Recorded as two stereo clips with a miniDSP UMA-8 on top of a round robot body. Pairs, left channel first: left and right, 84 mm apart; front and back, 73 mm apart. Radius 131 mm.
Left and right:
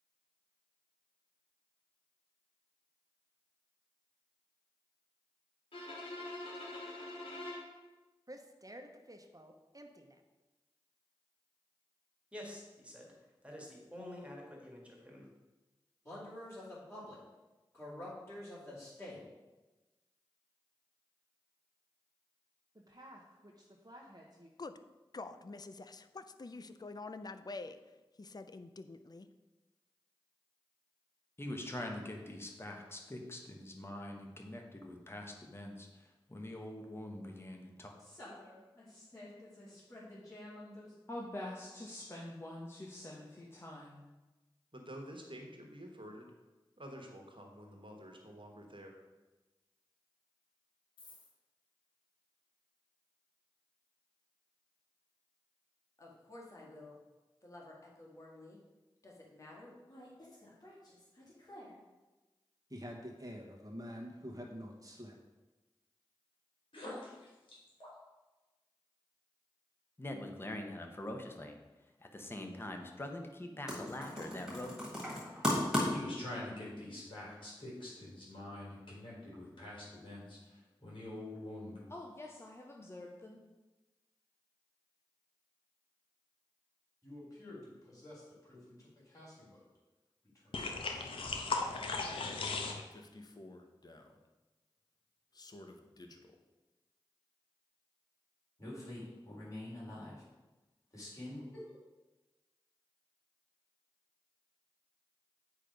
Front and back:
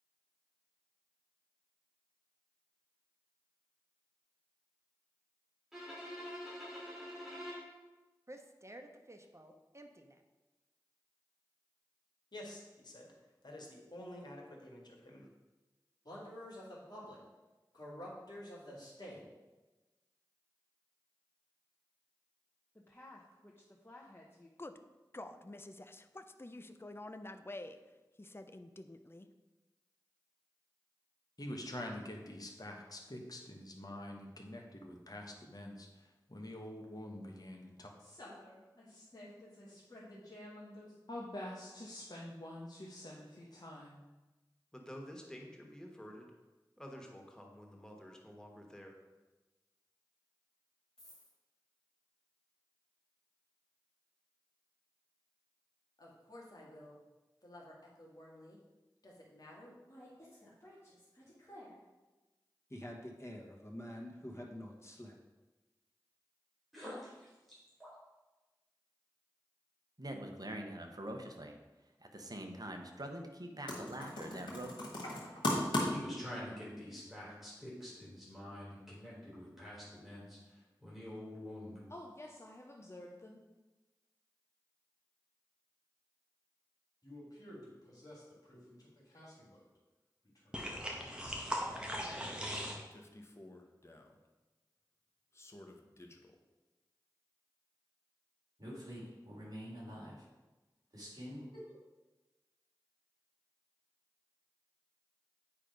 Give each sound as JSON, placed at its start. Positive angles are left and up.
{"t": 5.7, "sound": "a violin", "azimuth_deg": 95, "distance_m": 1.5}
{"t": 8.3, "sound": "a woman speaking", "azimuth_deg": -130, "distance_m": 0.8}
{"t": 12.3, "sound": "a man speaking", "azimuth_deg": -15, "distance_m": 1.8}
{"t": 16.1, "sound": "a man speaking", "azimuth_deg": 30, "distance_m": 3.0}
{"t": 22.8, "sound": "a woman speaking", "azimuth_deg": -60, "distance_m": 1.0}
{"t": 24.6, "sound": "a woman speaking", "azimuth_deg": 55, "distance_m": 0.6}
{"t": 31.4, "sound": "a man speaking", "azimuth_deg": 30, "distance_m": 1.3}
{"t": 38.0, "sound": "a woman speaking", "azimuth_deg": 40, "distance_m": 2.5}
{"t": 41.1, "sound": "a woman speaking", "azimuth_deg": 30, "distance_m": 0.9}
{"t": 44.7, "sound": "a man speaking", "azimuth_deg": -80, "distance_m": 1.4}
{"t": 51.0, "sound": "a dropped coin", "azimuth_deg": 85, "distance_m": 2.5}
{"t": 56.0, "sound": "a woman speaking", "azimuth_deg": 35, "distance_m": 1.8}
{"t": 59.9, "sound": "a woman speaking", "azimuth_deg": 50, "distance_m": 2.5}
{"t": 62.7, "sound": "a man speaking", "azimuth_deg": -45, "distance_m": 1.2}
{"t": 66.7, "sound": "a splash", "azimuth_deg": 95, "distance_m": 4.0}
{"t": 70.0, "sound": "a man speaking", "azimuth_deg": 150, "distance_m": 1.0}
{"t": 73.7, "sound": "typing on a keyboard", "azimuth_deg": -5, "distance_m": 1.5}
{"t": 75.9, "sound": "a man speaking", "azimuth_deg": 95, "distance_m": 4.0}
{"t": 81.9, "sound": "a woman speaking", "azimuth_deg": 40, "distance_m": 0.9}
{"t": 87.0, "sound": "a man speaking", "azimuth_deg": 40, "distance_m": 3.5}
{"t": 90.5, "sound": "chewing", "azimuth_deg": 105, "distance_m": 0.6}
{"t": 92.9, "sound": "a man speaking", "azimuth_deg": 55, "distance_m": 1.0}
{"t": 98.6, "sound": "a man speaking", "azimuth_deg": 140, "distance_m": 3.5}
{"t": 101.5, "sound": "a giggle", "azimuth_deg": 20, "distance_m": 2.5}